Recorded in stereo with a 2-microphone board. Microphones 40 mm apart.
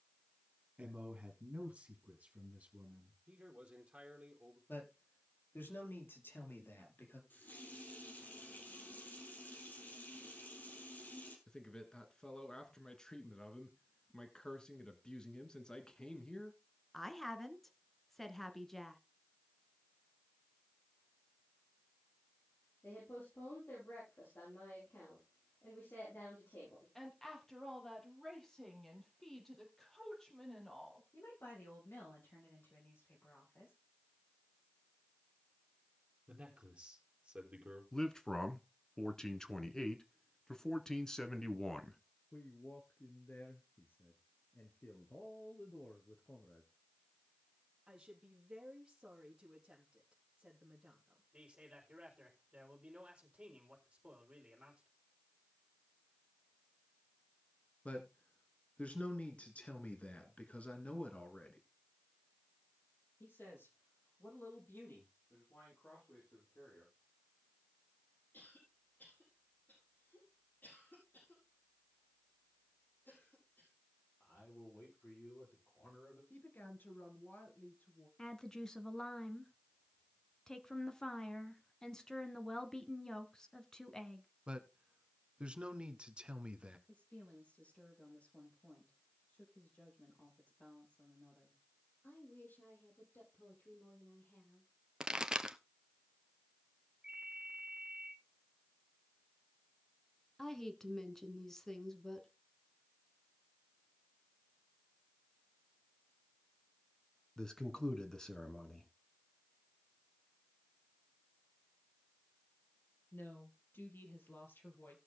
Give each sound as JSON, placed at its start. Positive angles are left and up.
{"t": 0.8, "sound": "a man speaking", "side_deg": -35, "distance_m": 4.0}
{"t": 3.3, "sound": "a man speaking", "side_deg": -30, "distance_m": 4.0}
{"t": 4.7, "sound": "a man speaking", "side_deg": 65, "distance_m": 3.5}
{"t": 7.3, "sound": "a running tap", "side_deg": 45, "distance_m": 3.0}
{"t": 11.5, "sound": "a man speaking", "side_deg": 20, "distance_m": 1.7}
{"t": 16.9, "sound": "a woman speaking", "side_deg": 5, "distance_m": 1.4}
{"t": 22.8, "sound": "a woman speaking", "side_deg": 75, "distance_m": 9.0}
{"t": 26.9, "sound": "a woman speaking", "side_deg": 5, "distance_m": 3.5}
{"t": 31.1, "sound": "a woman speaking", "side_deg": 65, "distance_m": 6.5}
{"t": 36.3, "sound": "a man speaking", "side_deg": -25, "distance_m": 4.0}
{"t": 37.9, "sound": "a man speaking", "side_deg": 15, "distance_m": 1.2}
{"t": 42.3, "sound": "a man speaking", "side_deg": 55, "distance_m": 1.7}
{"t": 47.9, "sound": "a woman speaking", "side_deg": -20, "distance_m": 3.5}
{"t": 51.3, "sound": "a man speaking", "side_deg": -25, "distance_m": 4.5}
{"t": 57.9, "sound": "a man speaking", "side_deg": 35, "distance_m": 2.0}
{"t": 63.2, "sound": "a man speaking", "side_deg": 70, "distance_m": 5.5}
{"t": 65.3, "sound": "a man speaking", "side_deg": 70, "distance_m": 8.0}
{"t": 68.3, "sound": "a cough", "side_deg": 50, "distance_m": 7.5}
{"t": 74.2, "sound": "a man speaking", "side_deg": 60, "distance_m": 7.0}
{"t": 76.3, "sound": "a woman speaking", "side_deg": 55, "distance_m": 2.5}
{"t": 78.2, "sound": "a woman speaking", "side_deg": 15, "distance_m": 1.2}
{"t": 84.5, "sound": "a man speaking", "side_deg": -25, "distance_m": 1.1}
{"t": 86.9, "sound": "a woman speaking", "side_deg": 35, "distance_m": 5.5}
{"t": 92.0, "sound": "a woman speaking", "side_deg": 55, "distance_m": 5.0}
{"t": 95.0, "sound": "a pop", "side_deg": -15, "distance_m": 0.8}
{"t": 97.0, "sound": "a ringtone", "side_deg": -25, "distance_m": 4.0}
{"t": 100.4, "sound": "a woman speaking", "side_deg": 10, "distance_m": 1.2}
{"t": 107.4, "sound": "a man speaking", "side_deg": 15, "distance_m": 1.5}
{"t": 113.1, "sound": "a woman speaking", "side_deg": 65, "distance_m": 4.0}